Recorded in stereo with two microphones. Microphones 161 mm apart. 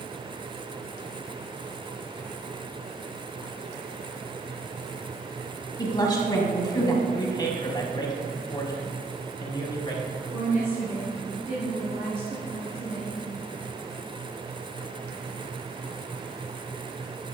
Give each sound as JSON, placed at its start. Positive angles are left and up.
{"t": 5.8, "sound": "a woman speaking", "side_deg": 25, "distance_m": 1.6}
{"t": 7.1, "sound": "a man speaking", "side_deg": 25, "distance_m": 1.3}
{"t": 10.3, "sound": "a woman speaking", "side_deg": -15, "distance_m": 3.0}